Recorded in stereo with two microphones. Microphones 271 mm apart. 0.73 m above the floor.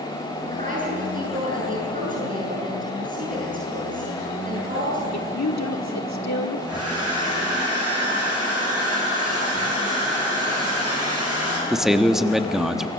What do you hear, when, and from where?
0.4 s a woman speaking: 30° right (ahead or behind), 7.5 m
5.1 s a woman speaking: 75° left (ahead or behind), 1.5 m
6.7 s a hair dryer: 65° right (ahead or behind), 8.5 m
11.7 s a man speaking: centre (ahead or behind), 1.2 m